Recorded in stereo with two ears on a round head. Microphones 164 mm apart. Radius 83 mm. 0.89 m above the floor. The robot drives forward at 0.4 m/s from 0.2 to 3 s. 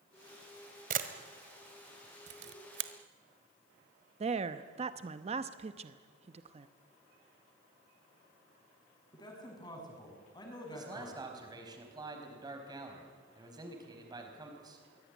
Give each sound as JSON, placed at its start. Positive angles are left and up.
{"t": 0.9, "sound": "a camera shutter", "side_deg": -45, "distance_m": 1.6}
{"t": 4.2, "sound": "a woman speaking", "side_deg": -35, "distance_m": 0.9}
{"t": 9.1, "sound": "a man speaking", "side_deg": 25, "distance_m": 6.0}
{"t": 10.7, "sound": "a man speaking", "side_deg": -25, "distance_m": 4.5}